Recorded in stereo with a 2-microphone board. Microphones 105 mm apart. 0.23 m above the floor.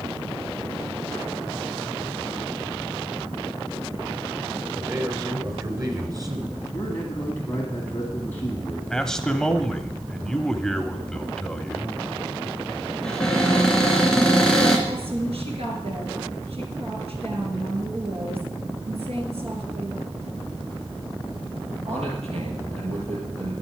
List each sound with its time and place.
4.8 s a man speaking: 35° right (ahead or behind), 3 m
6.7 s a man speaking: 20° left (ahead or behind), 1.8 m
8.9 s a man speaking: 5° left (ahead or behind), 1.0 m
13.0 s a cupboard door: 5° left (ahead or behind), 2.5 m
14.9 s a woman speaking: 70° right (ahead or behind), 4 m
21.9 s a man speaking: 75° right (ahead or behind), 5 m